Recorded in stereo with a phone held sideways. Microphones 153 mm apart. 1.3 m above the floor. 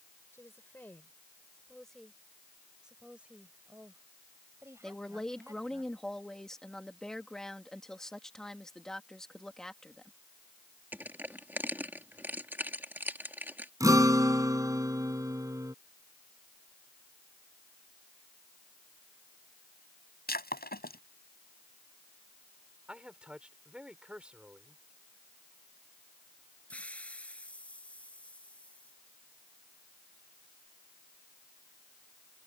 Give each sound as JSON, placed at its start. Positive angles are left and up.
{"t": 0.3, "sound": "a woman speaking", "side_deg": 15}
{"t": 4.8, "sound": "a woman speaking", "side_deg": 5}
{"t": 10.9, "sound": "crushing", "side_deg": -10}
{"t": 13.8, "sound": "a guitar", "side_deg": -20}
{"t": 20.3, "sound": "breaking glass", "side_deg": 70}
{"t": 22.9, "sound": "a man speaking", "side_deg": -5}
{"t": 26.7, "sound": "a hiss", "side_deg": 10}